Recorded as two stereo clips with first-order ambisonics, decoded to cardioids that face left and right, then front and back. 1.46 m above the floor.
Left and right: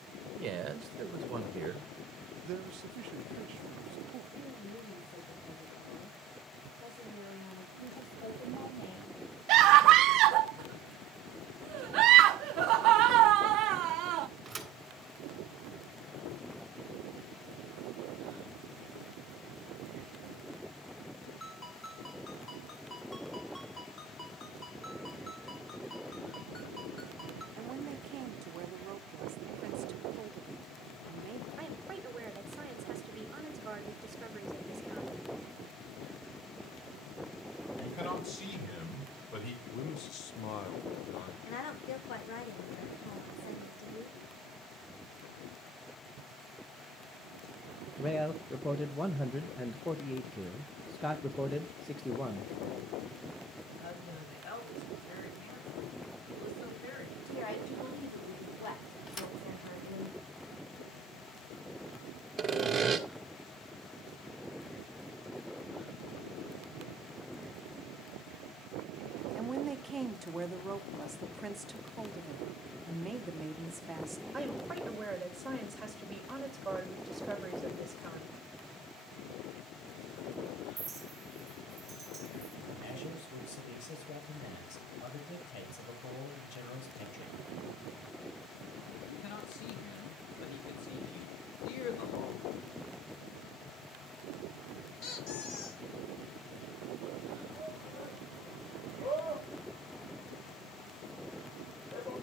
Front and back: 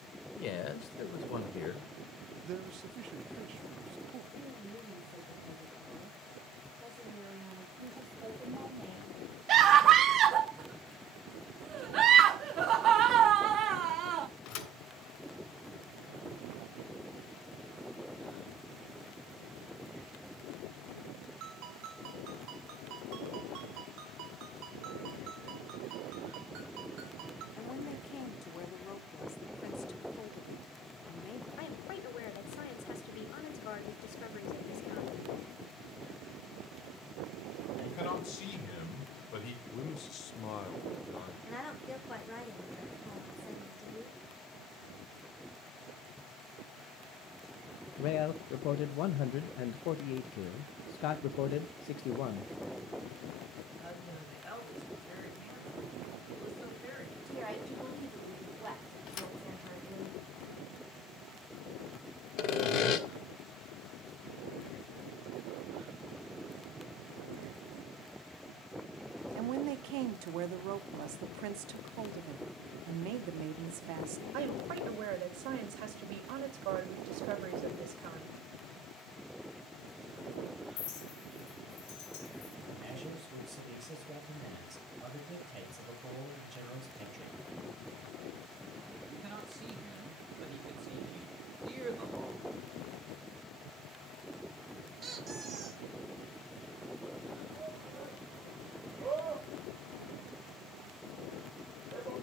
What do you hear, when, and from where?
0.4 s a man speaking: 35° right, 1.2 m
2.4 s a man speaking: 130° right, 0.6 m
4.3 s a woman speaking: 75° left, 7 m
7.8 s a woman speaking: 90° left, 7 m
9.5 s a scream: 130° right, 0.6 m
14.4 s a thud: 15° right, 3 m
21.4 s a ringtone: 165° left, 2 m
27.6 s a woman speaking: 50° right, 0.8 m
31.6 s a woman speaking: 15° right, 1.6 m
37.8 s a man speaking: 30° left, 4.5 m
39.7 s a man speaking: 50° left, 1.0 m
41.5 s a woman speaking: 80° left, 2.5 m
48.0 s a man speaking: 10° left, 0.6 m
53.7 s a woman speaking: 80° left, 9 m
57.2 s a woman speaking: 100° left, 8 m
59.1 s a thud: 30° left, 1.9 m
62.4 s sawing: 20° right, 1.4 m
69.3 s a woman speaking: 170° right, 1.1 m
74.3 s a woman speaking: straight behind, 2.5 m
80.8 s a clink: 20° right, 3 m
82.7 s a man speaking: 95° left, 6 m
89.1 s a man speaking: 110° left, 2 m
95.0 s a squeak: 110° left, 2 m
97.5 s a shout: 105° left, 5.5 m